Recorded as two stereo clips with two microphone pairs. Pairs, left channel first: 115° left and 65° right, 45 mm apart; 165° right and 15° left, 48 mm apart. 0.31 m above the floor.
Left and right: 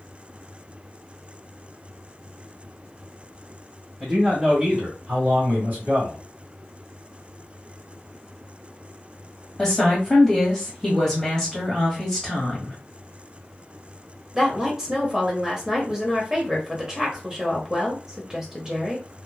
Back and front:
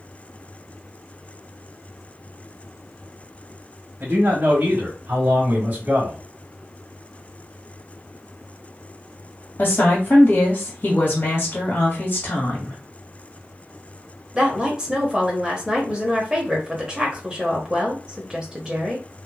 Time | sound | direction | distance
4.0 | a man speaking | 10° left | 1.9 m
9.6 | a woman speaking | 170° right | 1.4 m
14.3 | a woman speaking | 15° right | 0.9 m